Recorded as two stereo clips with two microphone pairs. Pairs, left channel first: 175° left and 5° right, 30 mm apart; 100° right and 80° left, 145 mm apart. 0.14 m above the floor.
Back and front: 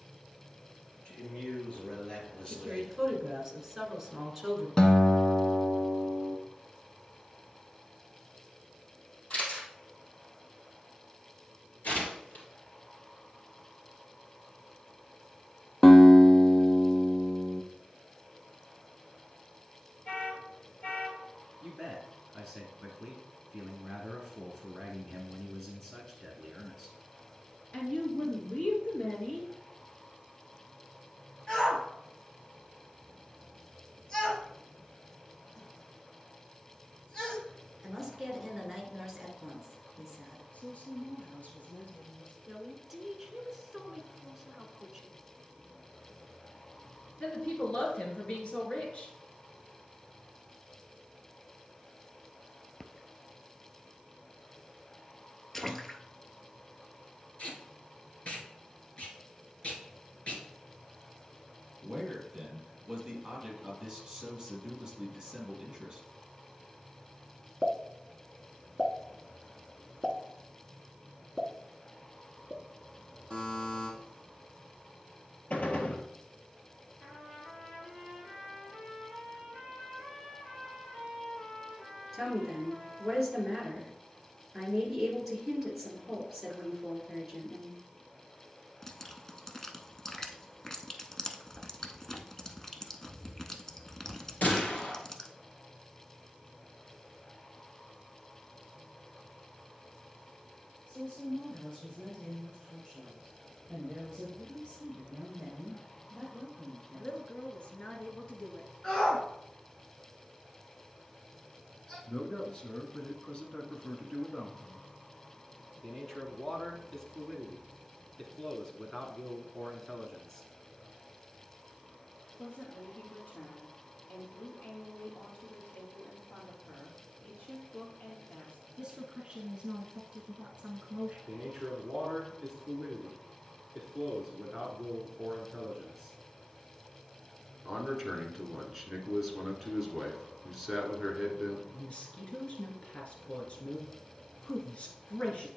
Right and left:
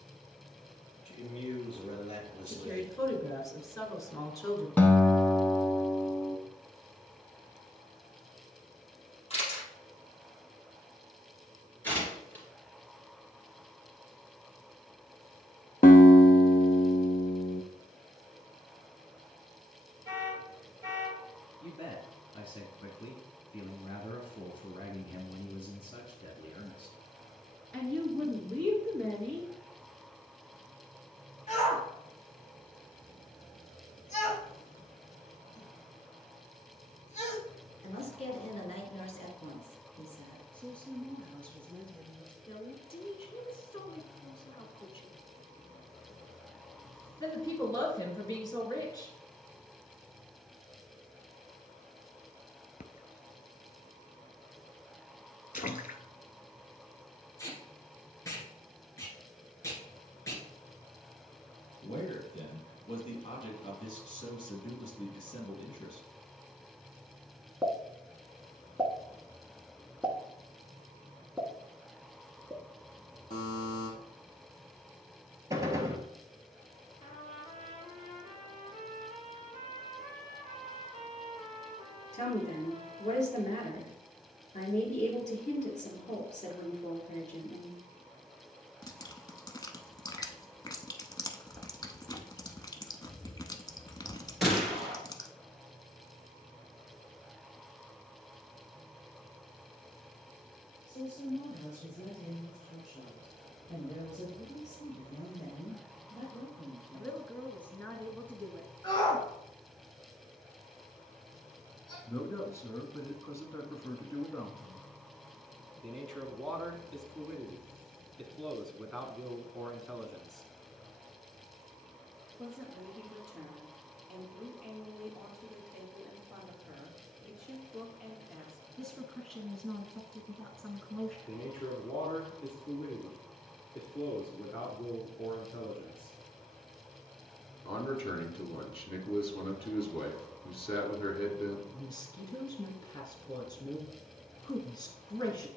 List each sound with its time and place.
1.1 s a man speaking: 130° right, 3 m
2.5 s a woman speaking: 70° right, 1.5 m
4.8 s a guitar: 165° right, 0.8 m
9.3 s a camera shutter: 145° right, 3 m
11.8 s tearing paper: straight behind, 3 m
15.8 s a guitar: 115° right, 0.9 m
20.1 s an alarm: 170° right, 3.5 m
21.6 s a man speaking: 110° right, 1.2 m
27.7 s a woman speaking: 175° left, 3 m
31.5 s a shout: 120° right, 2.5 m
37.8 s a woman speaking: 90° right, 2 m
40.5 s a woman speaking: straight behind, 2 m
42.5 s a woman speaking: 85° right, 1.4 m
47.2 s a woman speaking: 155° right, 2.5 m
52.8 s a splash: 110° right, 0.6 m
57.4 s tape being pulled: 165° right, 2 m
61.8 s a man speaking: 70° right, 4 m
67.6 s a pop: 150° left, 0.8 m
73.3 s a buzzer: 115° right, 3 m
75.5 s a gunshot: 145° left, 1.2 m
77.0 s a trumpet: 120° right, 3.5 m
82.1 s a woman speaking: 100° right, 3 m
88.8 s dripping: 130° right, 0.7 m
94.4 s a gunshot: 170° left, 3 m
100.9 s a woman speaking: 85° right, 3 m
106.9 s a woman speaking: 175° right, 1.4 m
108.8 s a shout: 135° right, 1.4 m
112.0 s a man speaking: 155° right, 1.4 m
115.8 s a man speaking: 175° left, 1.0 m
122.4 s a woman speaking: 165° left, 2.5 m
128.8 s a woman speaking: 20° right, 1.2 m
131.3 s a man speaking: 100° right, 1.4 m
137.7 s a man speaking: 100° right, 1.8 m
141.7 s a woman speaking: 150° right, 1.9 m